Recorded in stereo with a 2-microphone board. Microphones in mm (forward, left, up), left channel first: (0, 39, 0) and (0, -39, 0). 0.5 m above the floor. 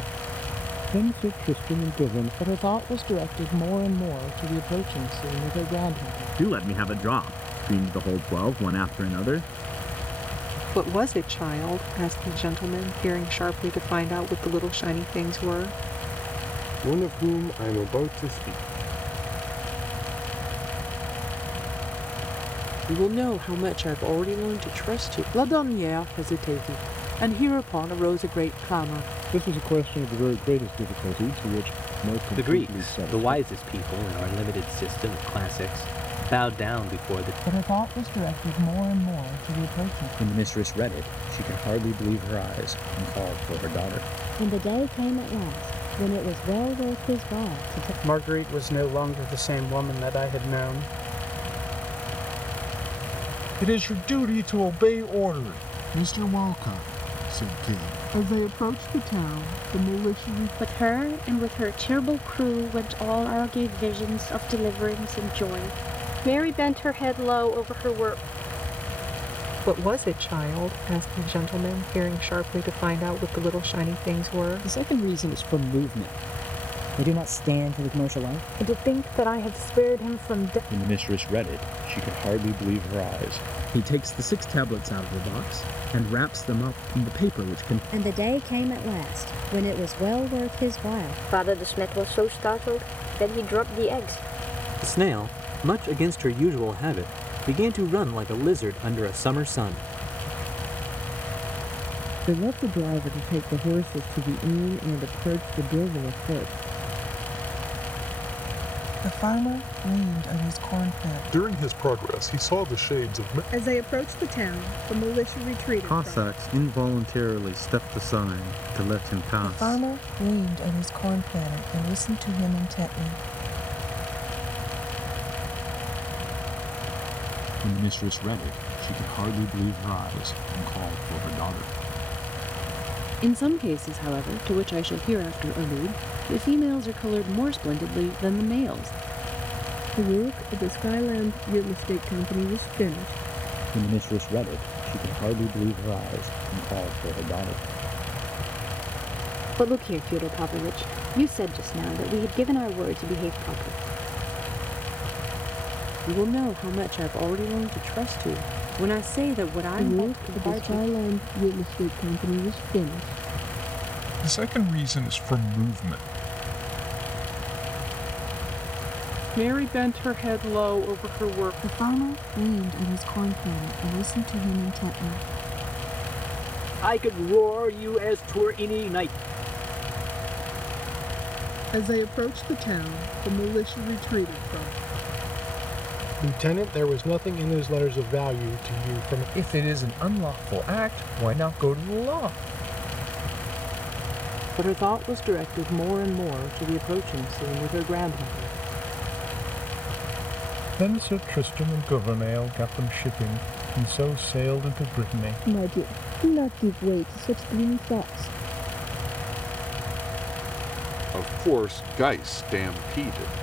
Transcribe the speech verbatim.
Then Sir Tristram and Given, but her thought was directed more and more to the approaching scene with her grandmother. Do let me have a drop, screamed the whole twelve, one after another. What was it, child? Asked the gentleman, peering sharply to find out what the little shiny things were. One of whom I am about to speak. You will know how much I've already learned to trust you. Laudonnière hesitated, and hereupon arose a great clamor. This was a question of the very greatest difficulty, to which no The Greeks, the wisest people in our limited system of classics, bowed down before the... But her thought was directed more and more to the approaching. When the mistress read it, she could hardly believe her eyes, and called for her daughter. When the day came at last, when it was well worth his while to take... Marguerite was no longer the same woman that I had known. It is your duty to obey order, Mister Walcott, said Kate. As they approached the town, the militia... With her and with her terrible crew went all our gay visions of deliverance and joy. Mary bent her head low over her work. What was it, child? Asked the gentleman, peering sharply to find out what the little shiny things were. The second reason is for movement. They do not stand for the commercial life. And to think that I have spared him from death. When the mistress read it, she could hardly believe her eyes. He takes the six tablets out of the box and wraps them up in the paper which can... And the day came at last, when it was well worth his while. Father De Smet was so startled that he dropped the eggs. The snail, much against her usual habit, began to run like a lizard under a summer sun. They left the driver to take the horses to the inn and approached the drizzle afoot. The farmer leaned on his cornfield. During his progress, he saw the shades of... As they approached the town, the militia retreated. Cossacks involuntarily stepped aside to let him pass. The farmer leaned on his corn planter and listened to him intently. When the mistress read it, she could hardly believe her eyes and called for her daughter. In some cases, however, to which I shall hereafter allude, the females are colored more splendidly than the males. The work of the Skyland Real Estate Company was finished. When the mistress read it, she could hardly believe her eyes and called for her daughter. But look here, Fyodor Pavlovich, you said just now that we had given our word to behave properly. You will know how much I've already learned to trust you when I say that what I'm... The work of the Skyland Real Estate Company was finished. The second reason is for movement. Mary bent her head low over her work. The farmer leaned on his corn planter and listened to him intently. I could roar you as 'twere any night. As they approached the town, the militia retreated from it. Lieutenant, there was nothing in those letters of value to you from... If it is an unlawful act, why not go to the law? But her thought was directed more and more to the approaching scene with her grandmother. Then Sir Tristram and Gouvernail got them shipping, and so sailed into Brittany. My dear, do not give way to such gloomy thoughts. Of course, Guy stampeded.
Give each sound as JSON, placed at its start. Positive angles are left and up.
{"t": 0.9, "sound": "a man speaking", "side_deg": 25}
{"t": 2.4, "sound": "a woman speaking", "side_deg": 75}
{"t": 6.4, "sound": "a man speaking", "side_deg": 25}
{"t": 10.8, "sound": "a woman speaking", "side_deg": 15}
{"t": 16.8, "sound": "a man speaking", "side_deg": 35}
{"t": 22.9, "sound": "a woman speaking", "side_deg": -5}
{"t": 25.3, "sound": "a woman speaking", "side_deg": 40}
{"t": 29.3, "sound": "a man speaking", "side_deg": 25}
{"t": 32.4, "sound": "a man speaking", "side_deg": 20}
{"t": 37.5, "sound": "a woman speaking", "side_deg": 65}
{"t": 40.2, "sound": "a man speaking", "side_deg": 50}
{"t": 44.4, "sound": "a woman speaking", "side_deg": 85}
{"t": 48.0, "sound": "a man speaking", "side_deg": 60}
{"t": 53.6, "sound": "a man speaking", "side_deg": 20}
{"t": 55.9, "sound": "a man speaking", "side_deg": 75}
{"t": 58.1, "sound": "a woman speaking", "side_deg": 75}
{"t": 60.6, "sound": "a woman speaking", "side_deg": 15}
{"t": 66.2, "sound": "a woman speaking", "side_deg": 25}
{"t": 69.7, "sound": "a woman speaking", "side_deg": -20}
{"t": 74.6, "sound": "a man speaking", "side_deg": 65}
{"t": 77.0, "sound": "a man speaking", "side_deg": -40}
{"t": 78.6, "sound": "a woman speaking", "side_deg": 35}
{"t": 80.7, "sound": "a man speaking", "side_deg": -15}
{"t": 83.7, "sound": "a man speaking", "side_deg": 55}
{"t": 87.9, "sound": "a woman speaking", "side_deg": -40}
{"t": 91.3, "sound": "a woman speaking", "side_deg": 25}
{"t": 94.8, "sound": "a man speaking", "side_deg": -35}
{"t": 102.3, "sound": "a woman speaking", "side_deg": -30}
{"t": 109.0, "sound": "a woman speaking", "side_deg": 70}
{"t": 111.3, "sound": "a man speaking", "side_deg": 50}
{"t": 113.5, "sound": "a woman speaking", "side_deg": 35}
{"t": 115.8, "sound": "a man speaking", "side_deg": -40}
{"t": 119.4, "sound": "a woman speaking", "side_deg": 70}
{"t": 127.6, "sound": "a man speaking", "side_deg": 75}
{"t": 133.2, "sound": "a woman speaking", "side_deg": -5}
{"t": 140.0, "sound": "a woman speaking", "side_deg": 30}
{"t": 143.7, "sound": "a man speaking", "side_deg": 40}
{"t": 149.6, "sound": "a woman speaking", "side_deg": -15}
{"t": 156.1, "sound": "a woman speaking", "side_deg": -30}
{"t": 159.8, "sound": "a woman speaking", "side_deg": 60}
{"t": 164.2, "sound": "a man speaking", "side_deg": 5}
{"t": 169.4, "sound": "a woman speaking", "side_deg": -20}
{"t": 171.6, "sound": "a woman speaking", "side_deg": 75}
{"t": 176.8, "sound": "a man speaking", "side_deg": 25}
{"t": 181.7, "sound": "a woman speaking", "side_deg": 75}
{"t": 186.2, "sound": "a man speaking", "side_deg": 20}
{"t": 189.3, "sound": "a woman speaking", "side_deg": -35}
{"t": 194.6, "sound": "a woman speaking", "side_deg": -35}
{"t": 200.8, "sound": "a man speaking", "side_deg": -25}
{"t": 205.5, "sound": "a woman speaking", "side_deg": 65}
{"t": 211.1, "sound": "a man speaking", "side_deg": -5}